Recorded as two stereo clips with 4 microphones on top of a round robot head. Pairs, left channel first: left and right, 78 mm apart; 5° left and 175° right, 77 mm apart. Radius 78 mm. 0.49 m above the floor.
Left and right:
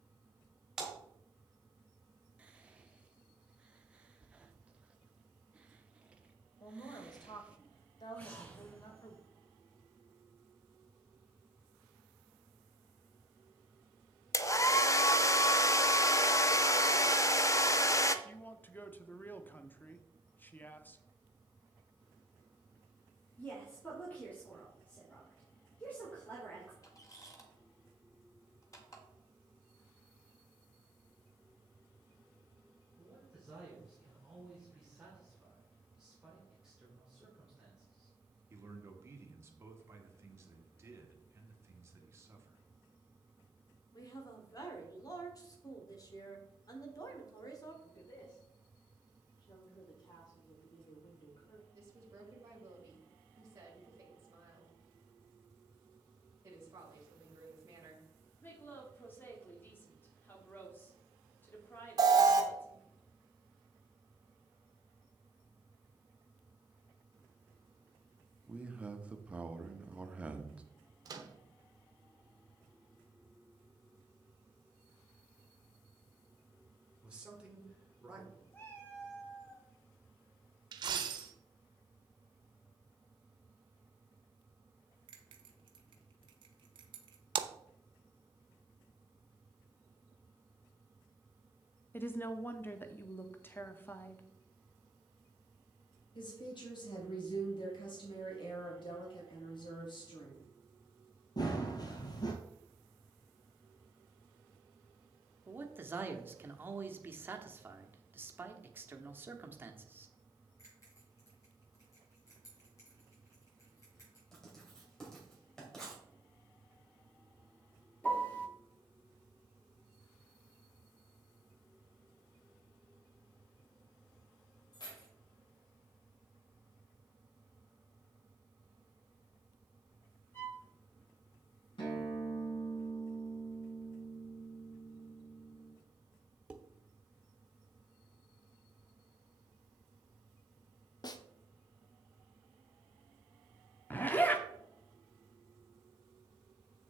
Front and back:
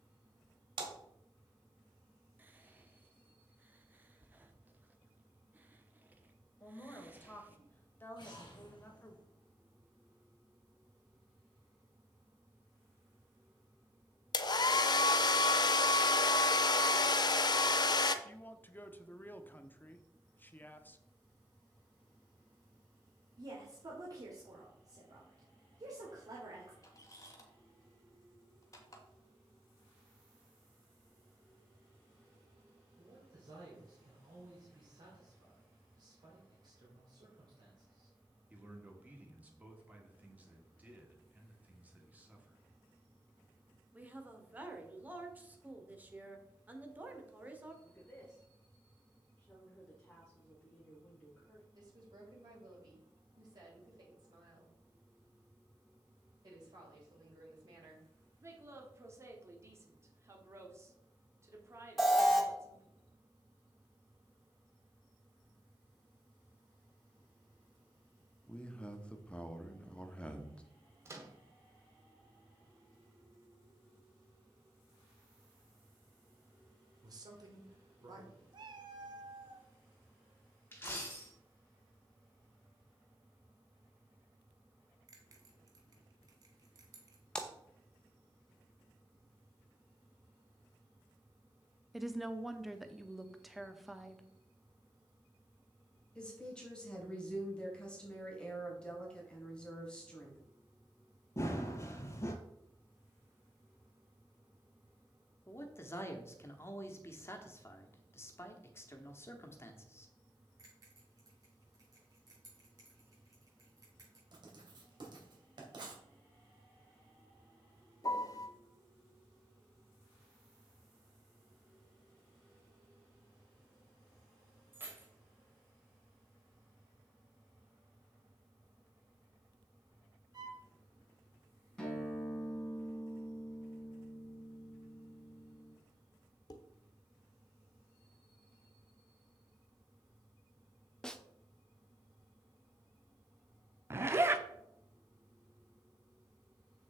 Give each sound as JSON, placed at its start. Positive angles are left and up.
{"t": 0.8, "sound": "a splash", "azimuth_deg": -175, "distance_m": 1.7}
{"t": 2.4, "sound": "whispering", "azimuth_deg": -145, "distance_m": 0.9}
{"t": 6.6, "sound": "a woman speaking", "azimuth_deg": 65, "distance_m": 2.0}
{"t": 8.2, "sound": "an explosion", "azimuth_deg": 20, "distance_m": 2.5}
{"t": 14.3, "sound": "a hair dryer", "azimuth_deg": 40, "distance_m": 0.5}
{"t": 18.2, "sound": "a man speaking", "azimuth_deg": 45, "distance_m": 0.8}
{"t": 23.4, "sound": "a woman speaking", "azimuth_deg": 160, "distance_m": 1.8}
{"t": 26.8, "sound": "a squeak", "azimuth_deg": 50, "distance_m": 1.8}
{"t": 33.0, "sound": "a man speaking", "azimuth_deg": -170, "distance_m": 2.5}
{"t": 38.5, "sound": "a man speaking", "azimuth_deg": -120, "distance_m": 1.7}
{"t": 43.9, "sound": "a woman speaking", "azimuth_deg": 120, "distance_m": 1.7}
{"t": 47.8, "sound": "a woman speaking", "azimuth_deg": 85, "distance_m": 2.5}
{"t": 51.7, "sound": "a woman speaking", "azimuth_deg": -145, "distance_m": 2.5}
{"t": 58.4, "sound": "a woman speaking", "azimuth_deg": 150, "distance_m": 1.6}
{"t": 62.0, "sound": "an alarm", "azimuth_deg": -85, "distance_m": 1.4}
{"t": 68.5, "sound": "a man speaking", "azimuth_deg": -50, "distance_m": 1.0}
{"t": 71.0, "sound": "a microwave", "azimuth_deg": -120, "distance_m": 1.1}
{"t": 77.0, "sound": "a man speaking", "azimuth_deg": -165, "distance_m": 2.0}
{"t": 78.5, "sound": "a cat meowing", "azimuth_deg": 160, "distance_m": 1.0}
{"t": 80.7, "sound": "a dropped coin", "azimuth_deg": -65, "distance_m": 1.1}
{"t": 85.1, "sound": "a bell", "azimuth_deg": -120, "distance_m": 0.9}
{"t": 87.3, "sound": "a splash", "azimuth_deg": -75, "distance_m": 0.6}
{"t": 91.9, "sound": "a woman speaking", "azimuth_deg": 100, "distance_m": 0.7}
{"t": 96.2, "sound": "a woman speaking", "azimuth_deg": 85, "distance_m": 3.0}
{"t": 101.4, "sound": "running footsteps", "azimuth_deg": 60, "distance_m": 1.0}
{"t": 105.5, "sound": "a man speaking", "azimuth_deg": -40, "distance_m": 1.1}
{"t": 110.6, "sound": "a bell", "azimuth_deg": 145, "distance_m": 4.5}
{"t": 114.3, "sound": "writing", "azimuth_deg": 175, "distance_m": 2.5}
{"t": 118.0, "sound": "a piano", "azimuth_deg": 20, "distance_m": 1.4}
{"t": 124.7, "sound": "keys jangling", "azimuth_deg": 125, "distance_m": 2.5}
{"t": 130.3, "sound": "a violin", "azimuth_deg": 155, "distance_m": 3.0}
{"t": 131.8, "sound": "a guitar", "azimuth_deg": 85, "distance_m": 3.0}
{"t": 136.5, "sound": "dishes clattering", "azimuth_deg": -15, "distance_m": 1.1}
{"t": 141.0, "sound": "a snare drum", "azimuth_deg": 85, "distance_m": 0.7}
{"t": 143.9, "sound": "a zipper", "azimuth_deg": 145, "distance_m": 0.8}